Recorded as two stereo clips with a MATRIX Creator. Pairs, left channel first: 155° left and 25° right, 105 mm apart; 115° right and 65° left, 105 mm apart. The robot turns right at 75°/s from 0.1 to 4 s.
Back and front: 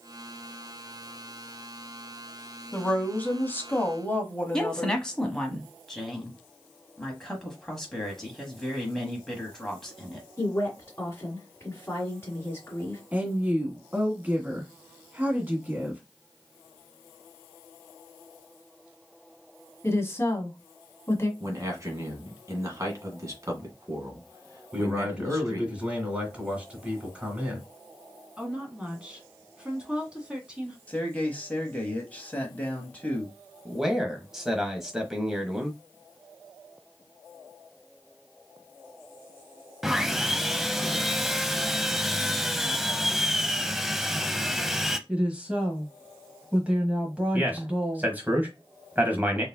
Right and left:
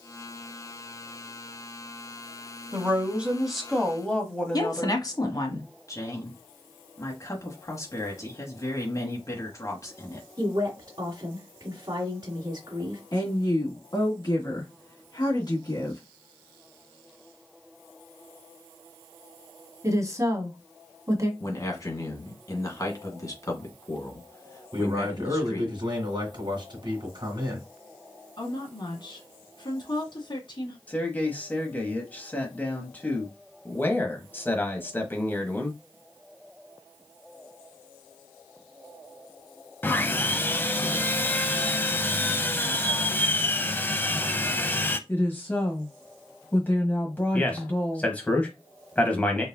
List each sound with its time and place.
2.7 s a woman speaking: 90° left, 1.1 m; by 5.1 s 175° right, 1.1 m
4.5 s a woman speaking: 125° right, 1.3 m
5.9 s a woman speaking: 120° right, 1.2 m
10.4 s a woman speaking: 100° left, 1.8 m
13.1 s a woman speaking: 90° right, 2 m
19.8 s a woman speaking: 105° left, 1.3 m
21.4 s a man speaking: 70° right, 1.7 m
24.7 s a man speaking: 50° left, 2 m
28.4 s a woman speaking: 100° right, 1.9 m
30.9 s a man speaking: 160° right, 1.0 m
33.6 s a man speaking: 100° right, 1.1 m
39.8 s sawing: 105° right, 0.5 m
45.1 s a woman speaking: 80° right, 1.2 m
47.3 s a man speaking: 60° right, 1.1 m